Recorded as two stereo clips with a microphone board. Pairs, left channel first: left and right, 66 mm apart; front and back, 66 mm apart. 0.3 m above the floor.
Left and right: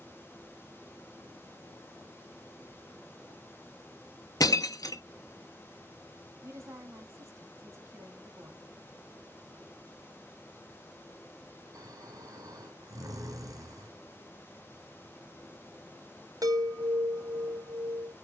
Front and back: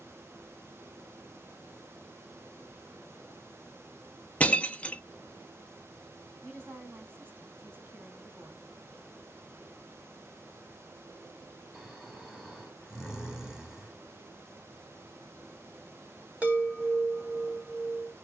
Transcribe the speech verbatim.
We desire an access key for securing the door.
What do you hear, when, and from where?
4.4 s breaking glass: 70° left, 0.7 m
6.4 s a woman speaking: 125° right, 2.5 m
11.7 s snoring: 100° right, 1.7 m
16.4 s a chime: 115° right, 2.5 m